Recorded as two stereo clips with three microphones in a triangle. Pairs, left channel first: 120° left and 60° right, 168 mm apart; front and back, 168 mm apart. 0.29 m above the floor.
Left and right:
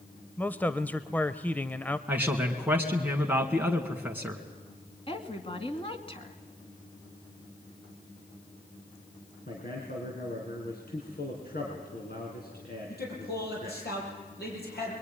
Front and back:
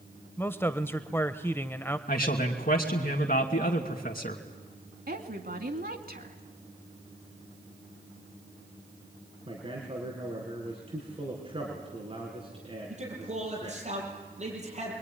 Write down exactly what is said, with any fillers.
Most ovens require heating and output. I shall then question him about the other professor. Everybody liked her. My grandfather, however, was too full of trouble to allow this to add. He took a pull at the stout lady's head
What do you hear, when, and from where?
0.4 s a man speaking: 55° left, 0.9 m
2.1 s a man speaking: 20° left, 3 m
5.1 s a woman speaking: 175° left, 2.5 m
9.5 s a man speaking: 125° left, 4 m
12.9 s a man speaking: 135° left, 8.5 m